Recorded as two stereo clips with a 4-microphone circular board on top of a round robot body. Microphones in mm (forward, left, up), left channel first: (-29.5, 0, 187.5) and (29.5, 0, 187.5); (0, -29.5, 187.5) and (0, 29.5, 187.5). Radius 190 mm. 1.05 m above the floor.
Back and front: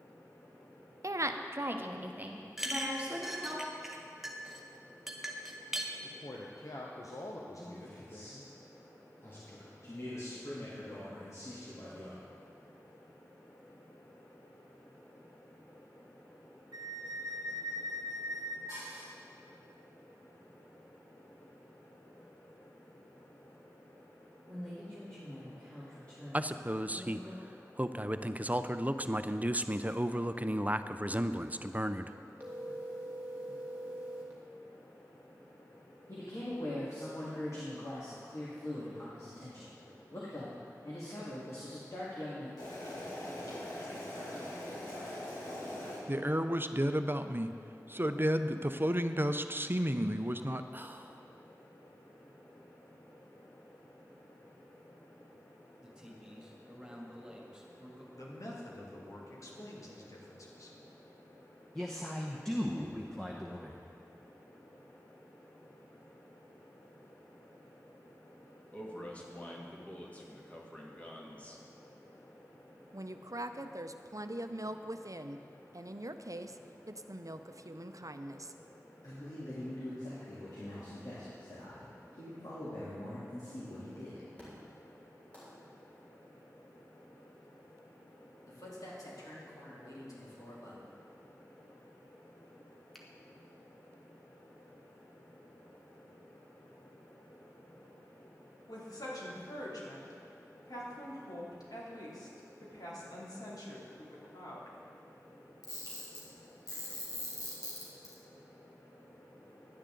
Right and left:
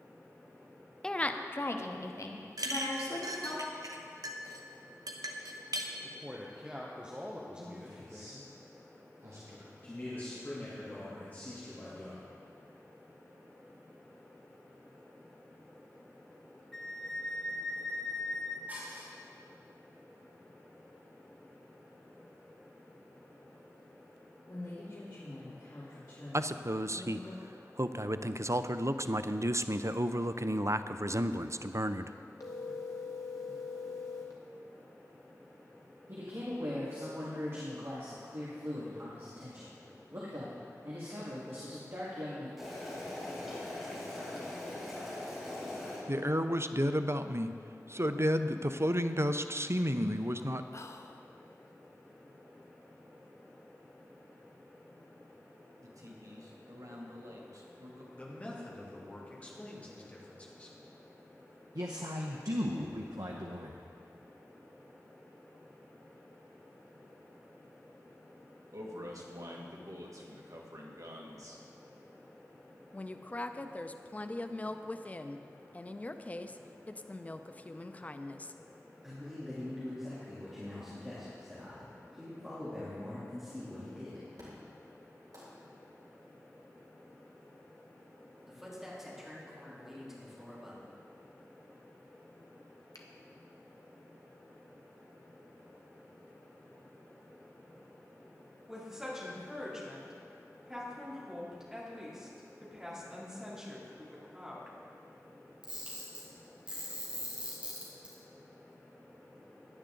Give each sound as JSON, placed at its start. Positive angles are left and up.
{"t": 1.0, "sound": "a woman speaking", "azimuth_deg": -10, "distance_m": 0.9}
{"t": 2.6, "sound": "a clink", "azimuth_deg": 85, "distance_m": 0.7}
{"t": 6.0, "sound": "a man speaking", "azimuth_deg": 165, "distance_m": 1.2}
{"t": 7.6, "sound": "a man speaking", "azimuth_deg": 130, "distance_m": 1.9}
{"t": 9.8, "sound": "a man speaking", "azimuth_deg": -150, "distance_m": 3.0}
{"t": 16.7, "sound": "a flute", "azimuth_deg": -5, "distance_m": 0.7}
{"t": 18.7, "sound": "dishes clattering", "azimuth_deg": 150, "distance_m": 5.0}
{"t": 24.5, "sound": "a woman speaking", "azimuth_deg": -110, "distance_m": 3.5}
{"t": 26.3, "sound": "a man speaking", "azimuth_deg": 65, "distance_m": 0.5}
{"t": 32.4, "sound": "a phone ringing", "azimuth_deg": -65, "distance_m": 0.6}
{"t": 36.1, "sound": "a man speaking", "azimuth_deg": 140, "distance_m": 2.0}
{"t": 42.6, "sound": "boiling", "azimuth_deg": 180, "distance_m": 4.5}
{"t": 46.1, "sound": "a man speaking", "azimuth_deg": 50, "distance_m": 0.6}
{"t": 50.7, "sound": "whispering", "azimuth_deg": -55, "distance_m": 0.9}
{"t": 55.8, "sound": "a man speaking", "azimuth_deg": 80, "distance_m": 2.5}
{"t": 58.1, "sound": "a man speaking", "azimuth_deg": -155, "distance_m": 2.5}
{"t": 61.8, "sound": "a man speaking", "azimuth_deg": 95, "distance_m": 0.8}
{"t": 68.7, "sound": "a man speaking", "azimuth_deg": 110, "distance_m": 1.9}
{"t": 72.9, "sound": "a woman speaking", "azimuth_deg": -25, "distance_m": 0.7}
{"t": 79.0, "sound": "a man speaking", "azimuth_deg": 175, "distance_m": 3.0}
{"t": 84.4, "sound": "an explosion", "azimuth_deg": 110, "distance_m": 3.5}
{"t": 88.5, "sound": "a man speaking", "azimuth_deg": 175, "distance_m": 3.5}
{"t": 92.9, "sound": "a finger snap", "azimuth_deg": -95, "distance_m": 1.2}
{"t": 98.7, "sound": "a woman speaking", "azimuth_deg": 175, "distance_m": 3.0}
{"t": 105.6, "sound": "a camera shutter", "azimuth_deg": 165, "distance_m": 2.5}